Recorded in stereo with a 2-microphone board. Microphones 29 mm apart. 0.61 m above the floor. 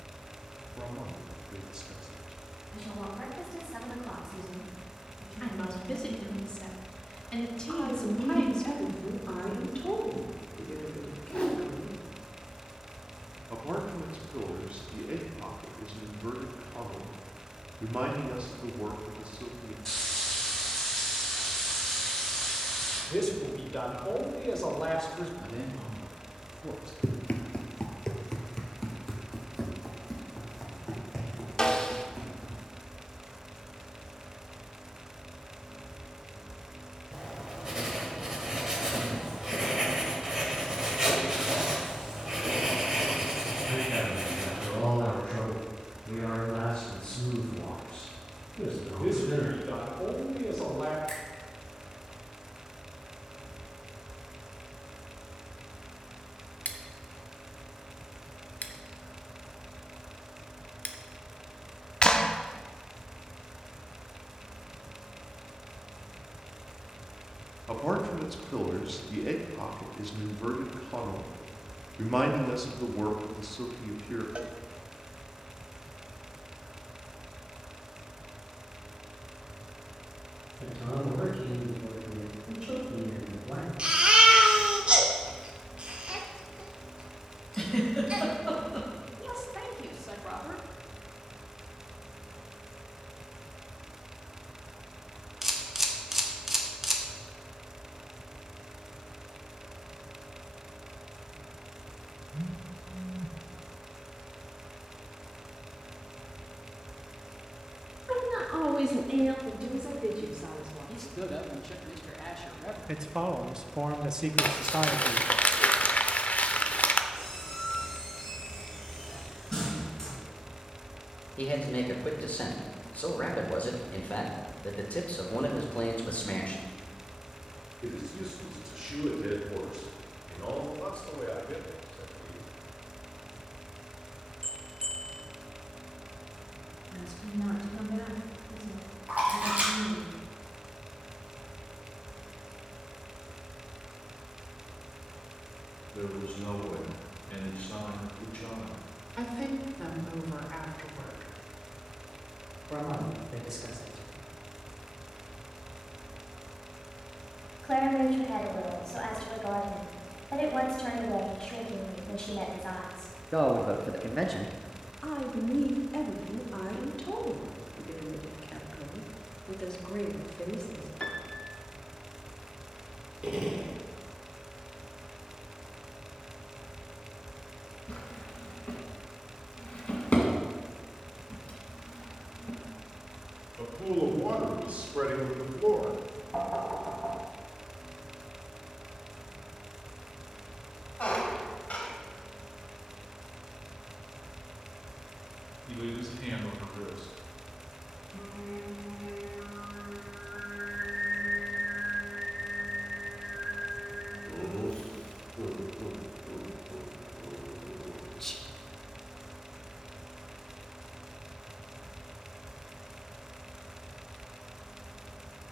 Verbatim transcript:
For a moment, we discussed it. We shall want breakfast at seven o'clock, Susan. I must visit him, he said. And the tea is a pie everything I am told. Apart from its pillars, the egg pocket is an inverted column, reminding us of the work of the Soviet. This will be done only as a last resort. What? Apart from its pillars, the egg pocket is an inverted funnel, reminding us of the work of the Sophia Pyramid. The tall working is working with the choking and the black. Yes, thank you, said Robert. Always an ale and do as I bid you, Sizewell. He stood up and shook Mister Asher reverence. Its followers formed a secret society. He had to make a quick descent. So rapid was it, in fact, that the tips of one of his planes was smashed. It is useless to shoe a dead horse. You know, that's the way I get it, said he. Ask me not to come back. There was nowhere any sign of the child. I think them over afterward. For a moment, they discussed it. Clara moved her head a little, so as to regard him, but at once turned away, shrinkingly, when she met his eyes. Y'all would vote for the convention. I believe everything I am told, reiterated Captain, with as grave a face as a pool of water was spreading over the floor. He laid his hand on her wrist.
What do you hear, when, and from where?
0.8 s a man speaking: 25° right (ahead or behind), 1.2 m
2.7 s a woman speaking: 10° right (ahead or behind), 4.5 m
5.4 s a woman speaking: 30° left (ahead or behind), 1.3 m
7.7 s a woman speaking: 40° left (ahead or behind), 2.0 m
11.3 s a whoosh: 40° left (ahead or behind), 1.9 m
13.5 s a man speaking: 50° right (ahead or behind), 1.0 m
19.9 s frying: 15° left (ahead or behind), 3.5 m
23.1 s a man speaking: 20° left (ahead or behind), 1.7 m
25.4 s a man speaking: 25° right (ahead or behind), 0.9 m
27.0 s running footsteps: 55° left (ahead or behind), 0.9 m; by 32.6 s 10° right (ahead or behind), 3.5 m
31.6 s a snare drum: 25° left (ahead or behind), 0.8 m
37.1 s writing: 25° right (ahead or behind), 2.5 m
43.7 s a man speaking: 45° left (ahead or behind), 3.5 m
49.0 s a man speaking: 10° right (ahead or behind), 1.8 m
51.1 s a finger snap: 25° left (ahead or behind), 2.0 m
56.6 s scissors: 70° left (ahead or behind), 0.8 m
62.0 s a clap: 35° left (ahead or behind), 0.6 m
67.7 s a man speaking: centre (ahead or behind), 0.9 m
74.3 s a cowbell: 45° right (ahead or behind), 0.6 m
80.6 s a man speaking: 30° right (ahead or behind), 3.5 m
83.8 s a baby crying: 45° right (ahead or behind), 1.3 m
87.5 s a giggle: 10° left (ahead or behind), 2.5 m
89.2 s a woman speaking: 10° right (ahead or behind), 1.4 m
95.4 s a camera shutter: 10° right (ahead or behind), 1.0 m
102.3 s a phone buzzing: 60° right (ahead or behind), 0.7 m
108.1 s a woman speaking: 20° right (ahead or behind), 0.9 m
109.5 s a woman speaking: 45° right (ahead or behind), 1.1 m
110.9 s a man speaking: 10° left (ahead or behind), 1.2 m
112.9 s a man speaking: 25° right (ahead or behind), 0.6 m
114.4 s crumpling: 70° left (ahead or behind), 0.5 m
117.1 s a squeak: 20° left (ahead or behind), 4 m
121.4 s a man speaking: 70° left (ahead or behind), 1.5 m
127.8 s a man speaking: 20° right (ahead or behind), 2.5 m
130.8 s a man speaking: 50° left (ahead or behind), 2 m
134.4 s a bell: 25° left (ahead or behind), 0.5 m
136.9 s a woman speaking: 5° right (ahead or behind), 3.5 m
139.1 s a splash: 70° right (ahead or behind), 2.5 m
145.9 s a man speaking: 70° left (ahead or behind), 1.5 m
149.2 s a woman speaking: 10° left (ahead or behind), 1.8 m
152.7 s a man speaking: 10° right (ahead or behind), 2.5 m
157.6 s a woman speaking: 25° left (ahead or behind), 3 m
163.3 s a man speaking: 5° left (ahead or behind), 0.6 m
165.0 s a woman speaking: 30° left (ahead or behind), 1.2 m
171.0 s a piano: 50° left (ahead or behind), 1.0 m
173.2 s a gunshot: 45° right (ahead or behind), 1.5 m
177.9 s a drawer: 55° left (ahead or behind), 1.7 m
183.6 s a man speaking: 60° right (ahead or behind), 1.7 m
186.3 s knocking: 5° right (ahead or behind), 2.5 m
191.0 s a squeak: 60° left (ahead or behind), 1.6 m
195.7 s a man speaking: 10° right (ahead or behind), 2.5 m
198.1 s singing: 35° right (ahead or behind), 3 m
204.3 s laughter: 55° left (ahead or behind), 2 m
208.2 s whispering: 15° left (ahead or behind), 0.5 m